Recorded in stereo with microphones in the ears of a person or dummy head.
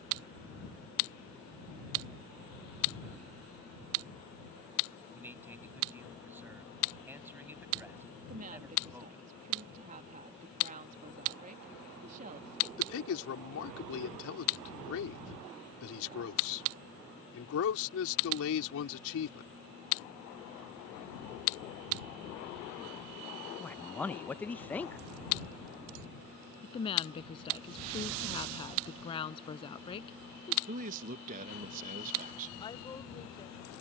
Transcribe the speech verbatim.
Maintain a good deal of reserve, answering if addressed. Command exercise proved to have had the Brownsville's outbreak. The shells. The pig is remarkably intelligent and brave, but he's gross. And grossness delays one's achievement. What money? What did he think? The command Bickerstaff is proved to have had the Brownsville's outbreak. Julius looked at him with satisfaction. I will read it.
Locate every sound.
5.1 s a man speaking: 15° right (ahead or behind)
8.2 s a woman speaking: 45° right (ahead or behind)
12.8 s a man speaking: 75° left (ahead or behind)
23.6 s a man speaking: 10° left (ahead or behind)
26.6 s a woman speaking: 25° left (ahead or behind)
30.7 s a man speaking: 45° right (ahead or behind)
32.6 s a woman speaking: 25° left (ahead or behind)